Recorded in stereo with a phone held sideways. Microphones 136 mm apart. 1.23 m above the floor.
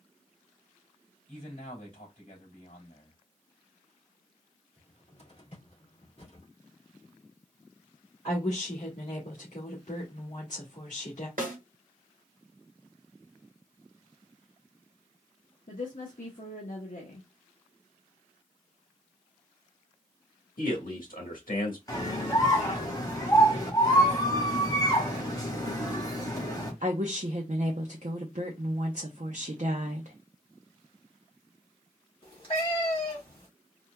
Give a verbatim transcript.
Even now they talk together beyond there. I wish she had been able to go to Burton once afore she died. But this must be for another day. He at least understands. I wish she had been able to go to Burton once afore she died.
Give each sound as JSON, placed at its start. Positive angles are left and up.
{"t": 1.3, "sound": "a man speaking", "side_deg": 55, "distance_m": 2.5}
{"t": 4.8, "sound": "a cupboard door", "side_deg": 45, "distance_m": 2.5}
{"t": 8.2, "sound": "a woman speaking", "side_deg": 60, "distance_m": 1.5}
{"t": 11.4, "sound": "a snare drum", "side_deg": -75, "distance_m": 1.3}
{"t": 15.7, "sound": "a woman speaking", "side_deg": 65, "distance_m": 1.0}
{"t": 20.6, "sound": "a man speaking", "side_deg": 80, "distance_m": 1.4}
{"t": 21.9, "sound": "a scream", "side_deg": 25, "distance_m": 1.5}
{"t": 26.8, "sound": "a woman speaking", "side_deg": -60, "distance_m": 0.6}
{"t": 32.2, "sound": "a cat meowing", "side_deg": 40, "distance_m": 2.5}